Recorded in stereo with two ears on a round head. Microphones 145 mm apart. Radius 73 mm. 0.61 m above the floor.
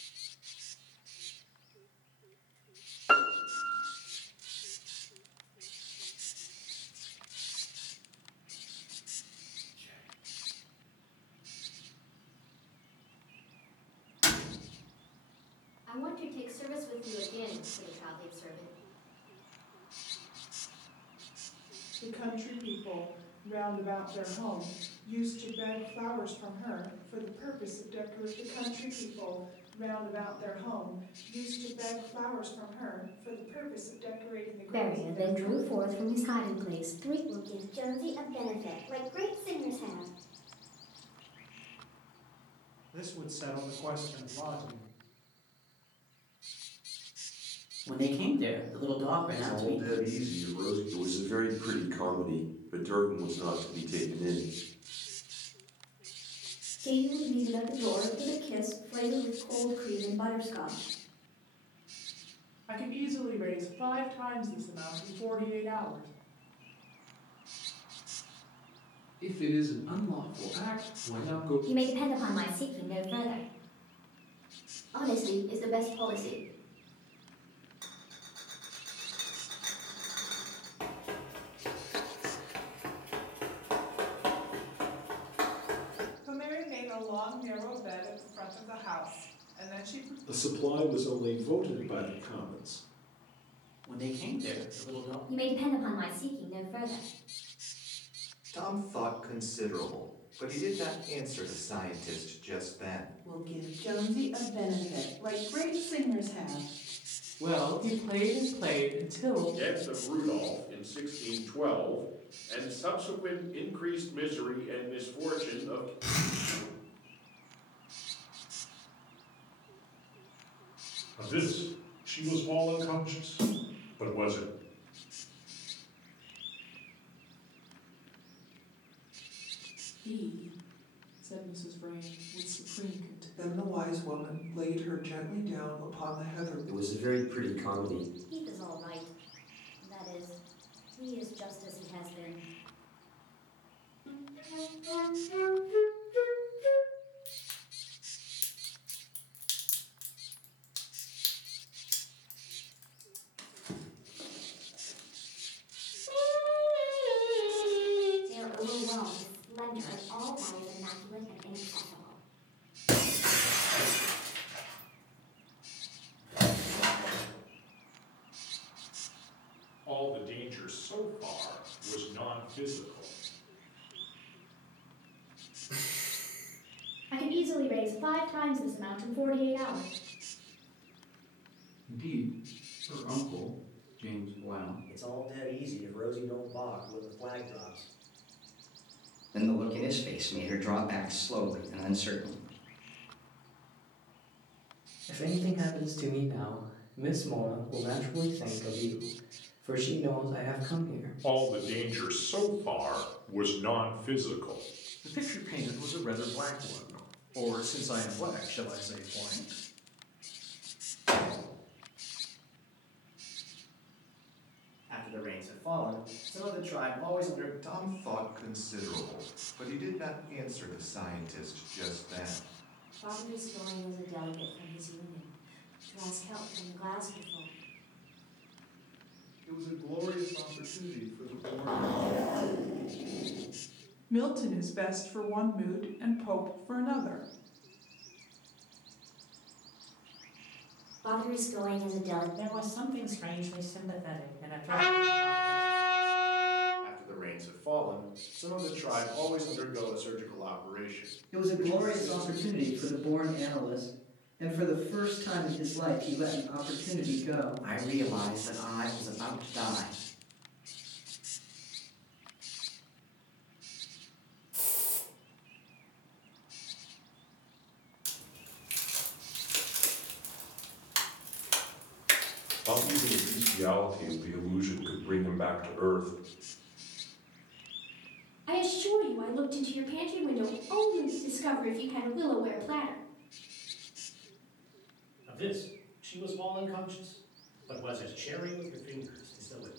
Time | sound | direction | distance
3.1 | a piano | centre (ahead or behind) | 0.6 m
9.8 | whispering | 35° right (ahead or behind) | 1.2 m
14.2 | a door slam | 15° left (ahead or behind) | 1.2 m
15.9 | a woman speaking | 25° left (ahead or behind) | 1.2 m
22.0 | a woman speaking | 40° left (ahead or behind) | 1.3 m
28.4 | a woman speaking | 35° left (ahead or behind) | 1.4 m
34.7 | a woman speaking | 20° right (ahead or behind) | 0.6 m
37.3 | a woman speaking | 5° right (ahead or behind) | 1.9 m
42.9 | a man speaking | 25° right (ahead or behind) | 0.7 m
47.9 | a man speaking | 25° right (ahead or behind) | 0.9 m
49.3 | a man speaking | 10° right (ahead or behind) | 0.8 m
50.9 | a man speaking | 15° right (ahead or behind) | 0.6 m
56.8 | a woman speaking | 25° left (ahead or behind) | 1.2 m
62.7 | a woman speaking | 20° right (ahead or behind) | 0.9 m
69.2 | a woman speaking | 50° left (ahead or behind) | 1.4 m
71.7 | a woman speaking | 10° left (ahead or behind) | 0.7 m
74.9 | a woman speaking | 45° right (ahead or behind) | 1.4 m
77.8 | a rattle | 25° right (ahead or behind) | 0.5 m
80.8 | running footsteps | 10° left (ahead or behind) | 0.9 m
86.3 | a woman speaking | 20° right (ahead or behind) | 0.8 m
90.3 | a man speaking | 45° left (ahead or behind) | 1.1 m
93.9 | a man speaking | 5° left (ahead or behind) | 0.8 m
95.3 | a woman speaking | 20° left (ahead or behind) | 1.4 m
98.5 | a man speaking | centre (ahead or behind) | 1.1 m
103.2 | a woman speaking | 5° left (ahead or behind) | 1.5 m
107.4 | a woman speaking | 25° right (ahead or behind) | 0.6 m
109.6 | a man speaking | 5° right (ahead or behind) | 1.1 m
116.0 | a zipper | 45° left (ahead or behind) | 0.9 m
121.2 | a man speaking | 25° left (ahead or behind) | 1.1 m
123.4 | a snare drum | 60° right (ahead or behind) | 1.7 m
130.1 | a woman speaking | 30° left (ahead or behind) | 0.7 m
133.4 | a woman speaking | 10° left (ahead or behind) | 1.7 m
136.7 | a man speaking | 40° right (ahead or behind) | 1.4 m
138.3 | a woman speaking | centre (ahead or behind) | 1.1 m
144.1 | a flute | 40° left (ahead or behind) | 0.5 m
147.2 | a crack | 20° left (ahead or behind) | 0.7 m
153.4 | a drawer | 65° right (ahead or behind) | 0.6 m
156.1 | singing | 40° right (ahead or behind) | 0.7 m
158.3 | a woman speaking | 15° left (ahead or behind) | 1.2 m
162.9 | breaking glass | 60° right (ahead or behind) | 1.3 m
169.9 | a man speaking | 55° left (ahead or behind) | 1.0 m
175.7 | breathing | 30° right (ahead or behind) | 0.5 m
177.1 | a woman speaking | 20° right (ahead or behind) | 0.7 m
181.9 | a man speaking | 40° left (ahead or behind) | 1.9 m
184.9 | a man speaking | 20° left (ahead or behind) | 1.4 m
189.3 | a man speaking | 5° right (ahead or behind) | 0.8 m
195.1 | a man speaking | 20° right (ahead or behind) | 0.9 m
201.2 | a man speaking | 10° left (ahead or behind) | 0.6 m
205.0 | a man speaking | 20° left (ahead or behind) | 0.5 m
211.1 | a gunshot | 5° right (ahead or behind) | 1.0 m
214.9 | a man speaking | 45° right (ahead or behind) | 1.4 m
217.6 | a man speaking | 10° right (ahead or behind) | 0.8 m
223.0 | a woman speaking | 30° right (ahead or behind) | 1.1 m
229.5 | a man speaking | 45° right (ahead or behind) | 1.6 m
231.3 | a zipper | 15° left (ahead or behind) | 0.6 m
234.1 | a woman speaking | 5° left (ahead or behind) | 0.6 m
241.0 | a woman speaking | 55° right (ahead or behind) | 1.4 m
242.4 | a man speaking | 20° right (ahead or behind) | 0.7 m
244.7 | a trumpet | 50° left (ahead or behind) | 1.1 m
246.8 | a man speaking | 35° right (ahead or behind) | 0.7 m
251.3 | a man speaking | 65° right (ahead or behind) | 1.8 m
257.6 | a man speaking | 10° right (ahead or behind) | 0.8 m
264.5 | a hiss | centre (ahead or behind) | 0.6 m
268.1 | a crack | 40° right (ahead or behind) | 0.8 m
272.7 | a man speaking | 10° right (ahead or behind) | 1.9 m
278.5 | a woman speaking | 30° right (ahead or behind) | 1.4 m
285.3 | a man speaking | 20° right (ahead or behind) | 1.8 m